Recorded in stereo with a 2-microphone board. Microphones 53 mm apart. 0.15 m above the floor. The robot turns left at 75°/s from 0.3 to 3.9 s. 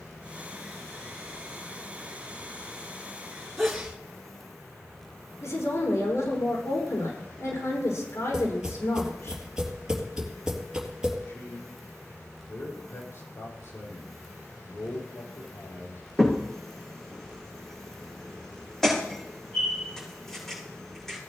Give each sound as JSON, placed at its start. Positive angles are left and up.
{"t": 3.6, "sound": "a sneeze", "side_deg": 5, "distance_m": 2.5}
{"t": 5.4, "sound": "a woman speaking", "side_deg": 70, "distance_m": 5.5}
{"t": 8.3, "sound": "tapping", "side_deg": -10, "distance_m": 3.5}
{"t": 11.3, "sound": "a man speaking", "side_deg": 60, "distance_m": 5.5}
{"t": 16.2, "sound": "a crack", "side_deg": 10, "distance_m": 6.0}